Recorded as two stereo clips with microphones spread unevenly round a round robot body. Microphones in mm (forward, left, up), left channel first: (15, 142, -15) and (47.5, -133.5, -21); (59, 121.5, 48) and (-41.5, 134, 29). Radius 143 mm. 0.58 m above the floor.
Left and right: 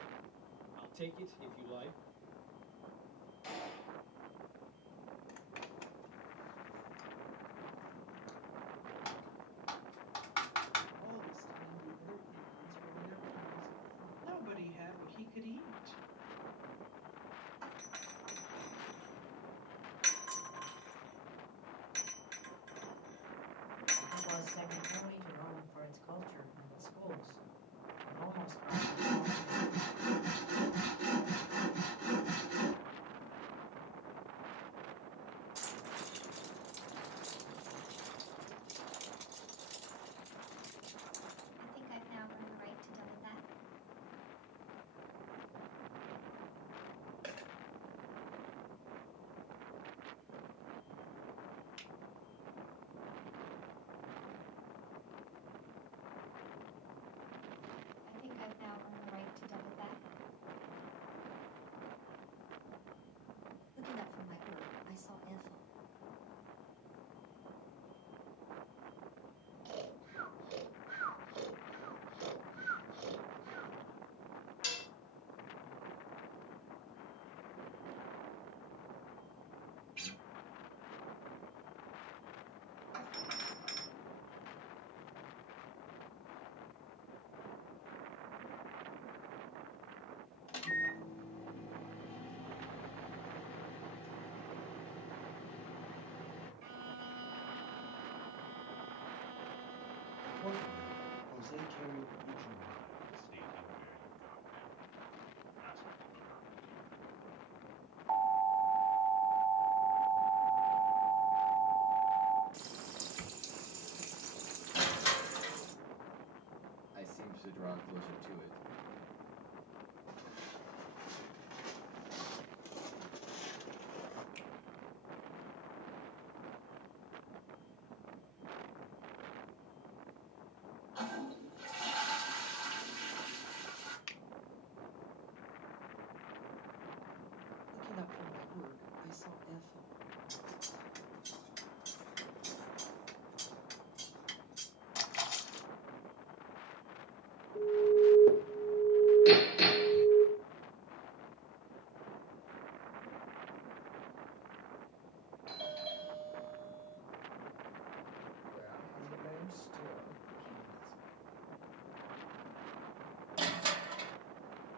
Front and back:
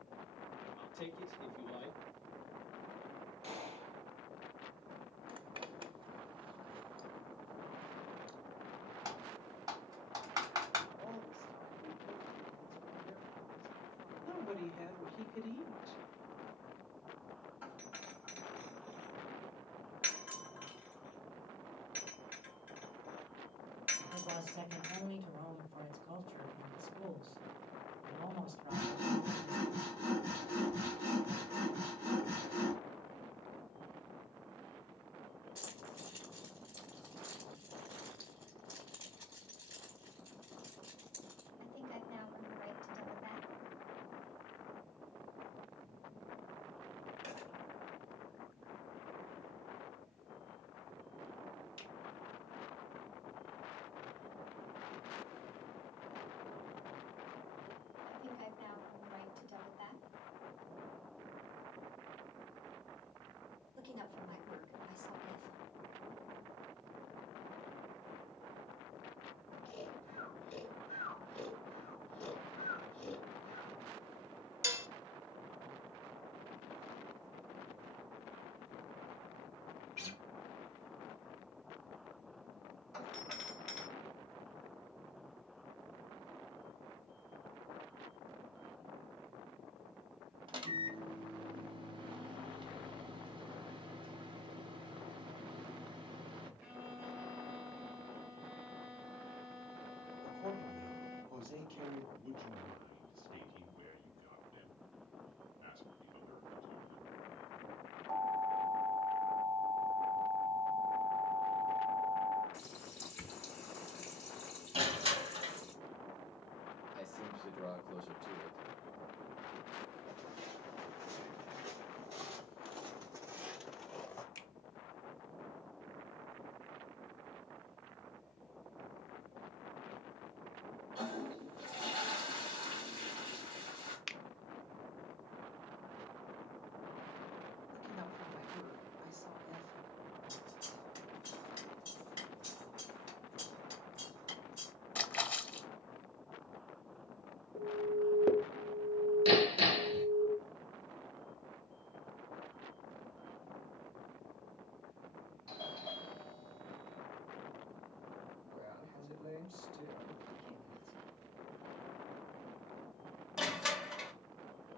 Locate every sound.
0.8 s a man speaking: 55° right, 0.7 m
3.4 s a gunshot: 160° left, 2 m
5.3 s a zipper: 130° left, 0.5 m
9.1 s typing on a keyboard: 165° left, 1.7 m
10.9 s a woman speaking: 135° right, 1.4 m
14.2 s a woman speaking: 140° right, 1.5 m
17.6 s a doorbell: 150° right, 1.2 m
24.0 s a man speaking: 170° left, 2 m
28.7 s sawing: 140° right, 1.4 m
35.5 s keys jangling: 140° right, 1.5 m
41.6 s a woman speaking: 145° right, 1.5 m
47.2 s a dropped coin: 170° right, 0.8 m
51.8 s a finger snap: 170° right, 2.5 m
58.1 s a woman speaking: straight behind, 3 m
63.8 s a woman speaking: straight behind, 1.5 m
69.7 s snoring: 60° right, 0.9 m
74.6 s dishes clattering: 125° left, 0.7 m
80.0 s a guitar: 155° right, 1.4 m
82.9 s a doorbell: 105° right, 1.4 m
90.5 s a microwave: 165° left, 0.6 m
96.6 s a violin: 105° right, 0.9 m
100.2 s a man speaking: 170° right, 1.9 m
102.2 s a man speaking: 170° right, 3 m
108.1 s an alarm: 80° right, 0.8 m
112.5 s a running tap: 85° right, 0.6 m
114.7 s crushing: 165° left, 2.0 m
116.9 s a man speaking: 150° right, 0.6 m
120.1 s footsteps: 165° right, 2.0 m; by 124.2 s 45° left, 0.8 m
124.3 s a finger snap: 5° right, 0.6 m
130.9 s a toilet flushing: 170° right, 2.5 m
134.1 s a finger snap: 95° left, 0.5 m
137.7 s a woman speaking: 155° right, 0.9 m
140.3 s scissors: 160° right, 2.5 m
144.9 s a splash: 70° left, 0.6 m
147.6 s an alarm: 95° left, 0.8 m
149.2 s hammering: 155° left, 1.5 m
155.5 s a doorbell: 170° right, 2 m
158.4 s a man speaking: straight behind, 3 m
163.4 s crushing: 135° right, 0.6 m